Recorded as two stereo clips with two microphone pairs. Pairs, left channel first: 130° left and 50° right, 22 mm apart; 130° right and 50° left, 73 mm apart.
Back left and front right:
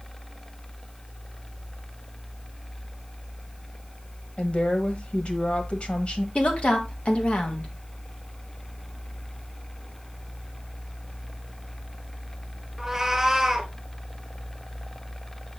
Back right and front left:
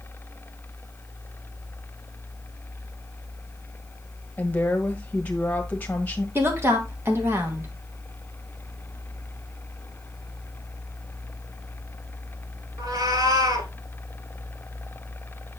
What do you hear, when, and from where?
4.4 s a woman speaking: 160° left, 1.7 m
6.3 s a woman speaking: 105° left, 2.0 m
12.8 s a cat meowing: 25° left, 3 m